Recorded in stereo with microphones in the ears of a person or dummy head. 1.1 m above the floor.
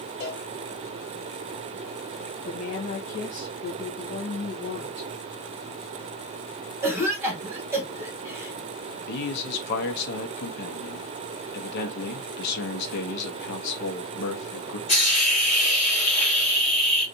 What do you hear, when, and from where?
0.2 s a cowbell: 40° left (ahead or behind), 1.7 m
2.5 s a woman speaking: 40° left (ahead or behind), 0.8 m
6.8 s a cough: 10° right (ahead or behind), 1.3 m
9.1 s a man speaking: 60° left (ahead or behind), 0.8 m
14.9 s a hiss: 35° left (ahead or behind), 2.5 m